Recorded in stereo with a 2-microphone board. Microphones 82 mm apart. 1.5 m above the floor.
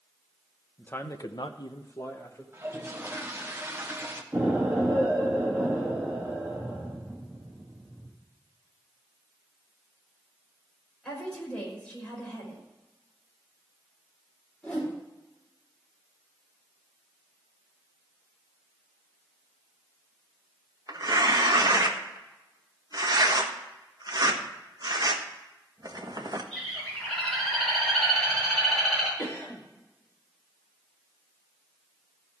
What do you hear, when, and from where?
0.8 s a man speaking: 20° left (ahead or behind), 1.1 m; by 2.4 s 35° left (ahead or behind), 1.9 m
2.5 s a toilet flushing: 30° right (ahead or behind), 1.2 m
4.3 s an explosion: 20° right (ahead or behind), 3 m
11.1 s a woman speaking: 10° left (ahead or behind), 5 m
14.6 s a whoosh: 5° left (ahead or behind), 5.5 m
20.9 s tearing paper: 50° right (ahead or behind), 1.3 m
26.5 s a bird: centre (ahead or behind), 5 m
29.2 s a cough: 25° left (ahead or behind), 3.5 m